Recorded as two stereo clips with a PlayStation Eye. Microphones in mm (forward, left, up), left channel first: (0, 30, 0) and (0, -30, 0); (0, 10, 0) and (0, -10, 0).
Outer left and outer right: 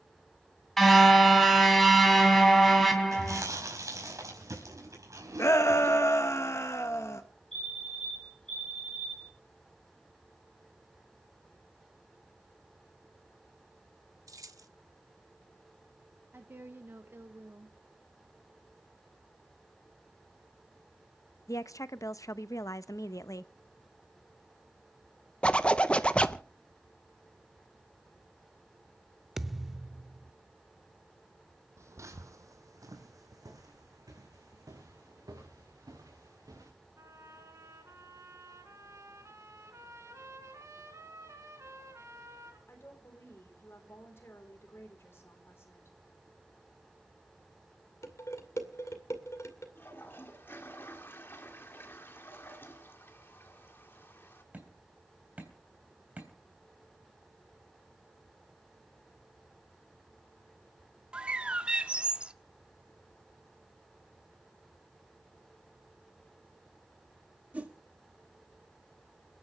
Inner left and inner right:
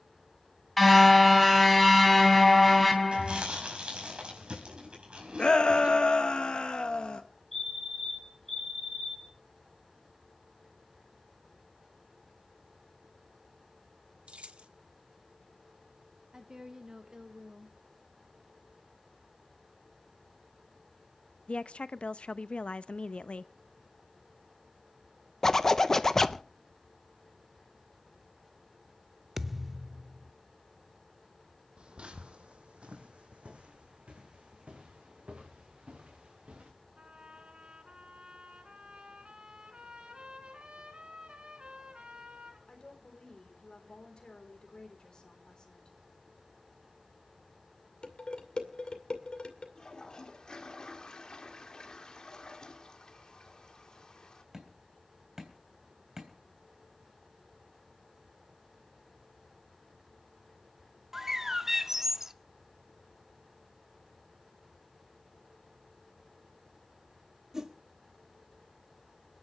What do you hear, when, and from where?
0.8 s a car horn: 5° left (ahead or behind), 2.5 m
3.1 s chewing: 60° right (ahead or behind), 5.5 m
5.4 s a shout: 50° left (ahead or behind), 1.3 m
7.5 s a fire alarm: 10° left (ahead or behind), 9 m
14.3 s keys jangling: 75° right (ahead or behind), 0.9 m
16.3 s a woman speaking: 35° right (ahead or behind), 0.9 m
21.5 s a woman speaking: 65° left (ahead or behind), 0.6 m
25.4 s a zipper: 20° left (ahead or behind), 0.6 m
29.4 s a thud: 5° right (ahead or behind), 0.5 m
31.8 s footsteps: 50° right (ahead or behind), 1.9 m; by 36.7 s 75° right (ahead or behind), 6 m
37.0 s a trumpet: 55° right (ahead or behind), 3 m
42.7 s a woman speaking: 45° left (ahead or behind), 3.5 m
48.0 s dishes clattering: 55° left (ahead or behind), 2 m
49.8 s a toilet flushing: 40° left (ahead or behind), 1.8 m
54.5 s hammering: 25° right (ahead or behind), 3.5 m
61.1 s a bird: 20° right (ahead or behind), 0.5 m
67.5 s a whoosh: 25° right (ahead or behind), 1.2 m